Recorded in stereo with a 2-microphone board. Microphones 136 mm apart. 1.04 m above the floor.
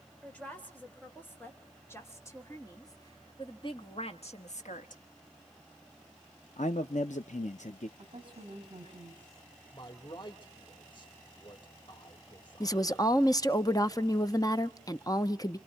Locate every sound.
0.2 s a woman speaking: 10° left (ahead or behind), 3.5 m; by 5.0 s 75° left (ahead or behind), 1.1 m
6.6 s a man speaking: 65° left (ahead or behind), 0.5 m
8.0 s a woman speaking: 35° right (ahead or behind), 5.5 m
9.7 s a man speaking: 40° left (ahead or behind), 3.5 m
12.6 s a woman speaking: 25° left (ahead or behind), 0.6 m